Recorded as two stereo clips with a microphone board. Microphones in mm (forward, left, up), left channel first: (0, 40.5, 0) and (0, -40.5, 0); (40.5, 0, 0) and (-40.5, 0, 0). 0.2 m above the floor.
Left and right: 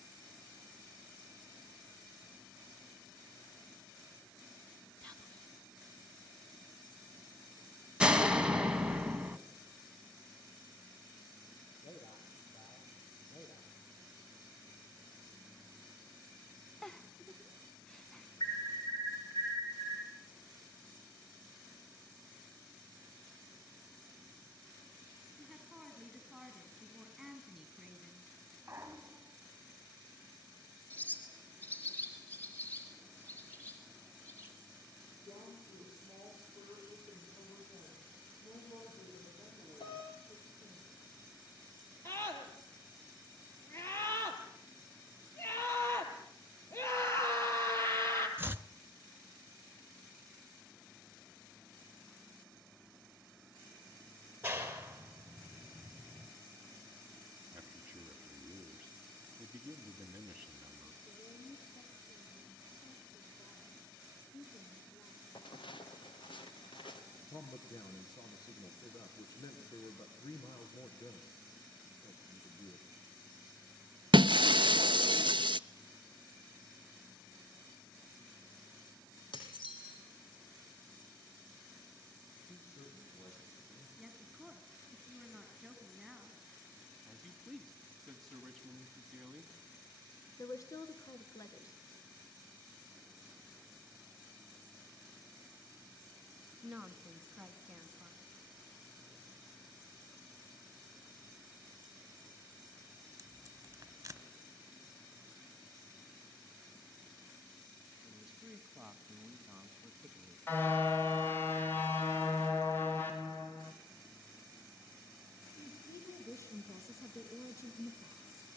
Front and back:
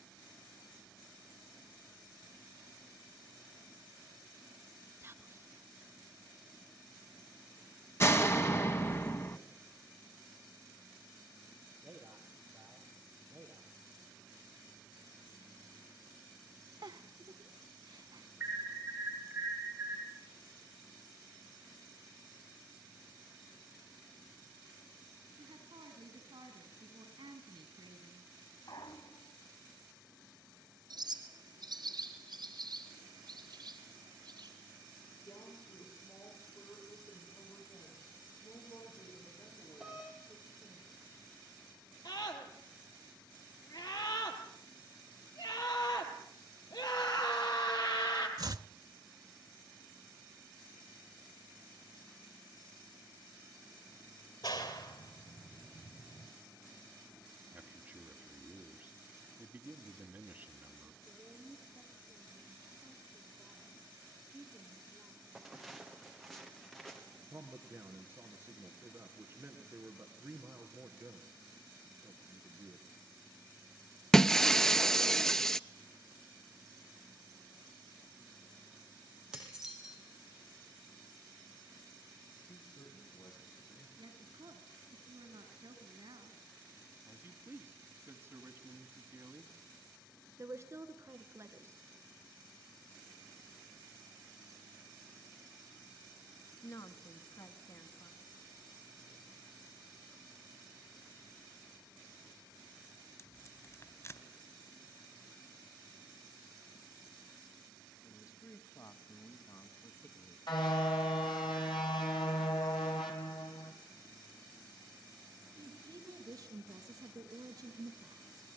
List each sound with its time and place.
5.0 s whispering: 155° left, 1.8 m
8.0 s a door slam: 20° right, 1.3 m
11.8 s a man speaking: 110° left, 7 m
16.8 s a giggle: 170° left, 0.6 m
18.4 s an alarm: 115° left, 8 m
25.4 s a woman speaking: straight behind, 4 m
28.7 s a clunk: 25° right, 3.5 m
30.9 s a bird: 155° left, 3.5 m
35.2 s a woman speaking: 50° left, 9.5 m
39.8 s a doorbell: 95° left, 8 m
42.0 s a scream: 35° left, 5.5 m
48.4 s chopping: 150° right, 0.9 m
54.4 s a clap: 25° right, 3 m
57.5 s a man speaking: 150° right, 1.3 m
61.0 s a woman speaking: 100° left, 5 m
65.3 s footsteps: 90° left, 3 m; by 67.2 s 85° left, 5 m
67.3 s a man speaking: 115° left, 3.5 m
74.1 s breaking glass: 85° right, 0.5 m
79.3 s dishes clattering: 100° left, 5.5 m
82.4 s a man speaking: 35° left, 8.5 m
84.0 s a woman speaking: straight behind, 3.5 m
87.0 s a man speaking: straight behind, 1.6 m
90.4 s a woman speaking: 130° left, 2.5 m
96.6 s a woman speaking: 10° right, 2 m
103.2 s tape being pulled: 45° right, 2 m
108.0 s a man speaking: 10° right, 1.7 m
110.5 s a car horn: 25° left, 3 m
115.6 s a woman speaking: 140° left, 3 m